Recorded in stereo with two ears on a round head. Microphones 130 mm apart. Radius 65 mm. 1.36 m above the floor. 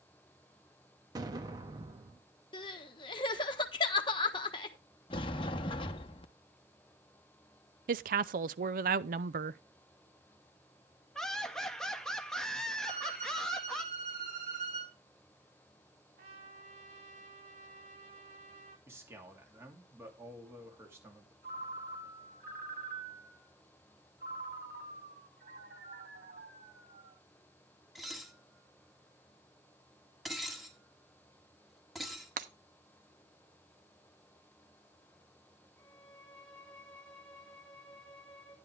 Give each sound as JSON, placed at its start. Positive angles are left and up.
{"t": 1.1, "sound": "an explosion", "side_deg": -25, "distance_m": 1.0}
{"t": 2.5, "sound": "crying", "side_deg": 35, "distance_m": 1.1}
{"t": 5.1, "sound": "a sliding door", "side_deg": 35, "distance_m": 0.9}
{"t": 7.9, "sound": "a woman speaking", "side_deg": -65, "distance_m": 0.6}
{"t": 11.2, "sound": "laughter", "side_deg": 5, "distance_m": 1.5}
{"t": 12.8, "sound": "a violin", "side_deg": -55, "distance_m": 5.5}
{"t": 16.2, "sound": "a trumpet", "side_deg": -70, "distance_m": 4.5}
{"t": 18.9, "sound": "a man speaking", "side_deg": -20, "distance_m": 2.5}
{"t": 21.4, "sound": "a ringtone", "side_deg": -75, "distance_m": 3.5}
{"t": 27.9, "sound": "dishes clattering", "side_deg": 0, "distance_m": 1.7}
{"t": 32.4, "sound": "breaking glass", "side_deg": -60, "distance_m": 1.0}
{"t": 35.8, "sound": "a violin", "side_deg": 5, "distance_m": 4.0}